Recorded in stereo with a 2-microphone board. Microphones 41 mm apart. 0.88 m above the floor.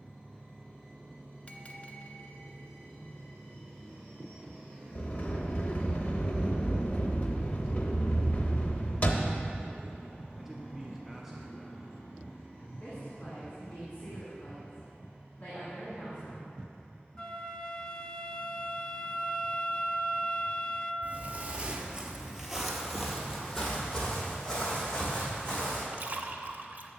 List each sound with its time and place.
1.5 s a bell: 30° left (ahead or behind), 0.6 m
5.0 s a sliding door: 30° left (ahead or behind), 0.7 m
10.4 s a man speaking: 5° right (ahead or behind), 0.6 m
12.8 s a woman speaking: 30° left (ahead or behind), 1.9 m
17.2 s a flute: 20° left (ahead or behind), 0.6 m
21.0 s footsteps: 40° right (ahead or behind), 1.1 m; by 25.8 s 20° left (ahead or behind), 3 m
25.9 s a splash: 45° right (ahead or behind), 0.5 m